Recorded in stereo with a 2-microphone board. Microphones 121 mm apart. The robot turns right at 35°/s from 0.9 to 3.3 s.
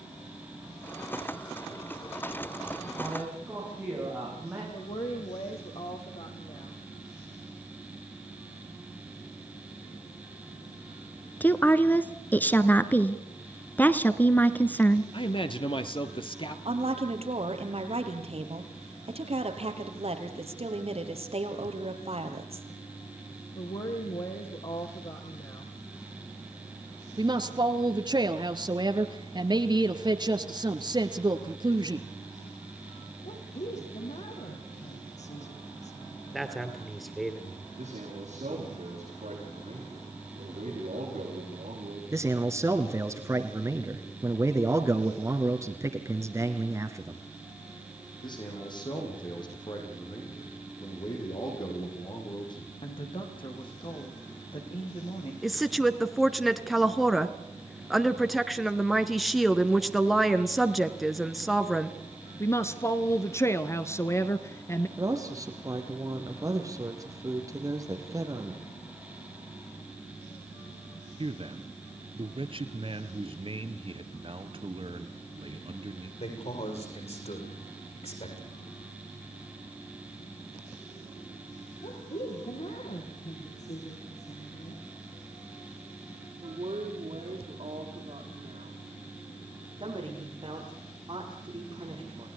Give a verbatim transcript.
I've got here a map. The worrying ways were all forgotten now. Too arduous it shall not be. That shall be my concern. I imagine to myself the scout. Unlocking a drawer in my writing table, I took out a packet of letters that still emitted a stale odor of violets. The worrying ways were all forgotten now. We must follow the trail, howsoever, and maybe it'll fetch us to some sensible conclusion. What is the matter? That's Anthony's favorite. This animal seldom fails to frighten the remainder. When away they all go with long ropes and picket pins dangling after them. This animal seldom fails to frighten the remainder. When away they all go with long ropes. And the doctor was told that in the morning is situate the fortunate Kalahora, under protection of the mighty shield in which the lion subject is and sovereign. We must follow the trail, howsoever, and it also supplied the want of other sorts of food to those that fed on it. Here then, the wretched man whose name he had now to learn lay underneath. They paused and stood, expectant. What is the matter? The worried ways were all forgotten now. Somebody, he felt, ought to be punished for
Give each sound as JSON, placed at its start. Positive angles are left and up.
{"t": 3.0, "sound": "a man speaking", "side_deg": 0, "distance_m": 7.5}
{"t": 4.7, "sound": "a woman speaking", "side_deg": 65, "distance_m": 3.5}
{"t": 11.4, "sound": "a woman speaking", "side_deg": 15, "distance_m": 1.1}
{"t": 15.1, "sound": "a man speaking", "side_deg": 45, "distance_m": 1.6}
{"t": 16.6, "sound": "a woman speaking", "side_deg": -55, "distance_m": 3.0}
{"t": 23.6, "sound": "a woman speaking", "side_deg": 60, "distance_m": 3.0}
{"t": 27.2, "sound": "a woman speaking", "side_deg": -40, "distance_m": 1.7}
{"t": 33.2, "sound": "a woman speaking", "side_deg": 75, "distance_m": 5.5}
{"t": 36.3, "sound": "a man speaking", "side_deg": 0, "distance_m": 2.5}
{"t": 37.8, "sound": "a man speaking", "side_deg": -70, "distance_m": 8.0}
{"t": 42.1, "sound": "a man speaking", "side_deg": -25, "distance_m": 1.5}
{"t": 48.2, "sound": "a man speaking", "side_deg": 40, "distance_m": 5.5}
{"t": 52.8, "sound": "a man speaking", "side_deg": 45, "distance_m": 5.5}
{"t": 55.4, "sound": "a woman speaking", "side_deg": 0, "distance_m": 1.1}
{"t": 62.4, "sound": "a woman speaking", "side_deg": 20, "distance_m": 1.2}
{"t": 65.0, "sound": "a woman speaking", "side_deg": -25, "distance_m": 3.5}
{"t": 71.2, "sound": "a man speaking", "side_deg": -50, "distance_m": 1.7}
{"t": 76.2, "sound": "a man speaking", "side_deg": 65, "distance_m": 7.0}
{"t": 81.8, "sound": "a woman speaking", "side_deg": 75, "distance_m": 5.5}
{"t": 86.4, "sound": "a woman speaking", "side_deg": -65, "distance_m": 3.5}
{"t": 89.8, "sound": "a man speaking", "side_deg": -40, "distance_m": 8.0}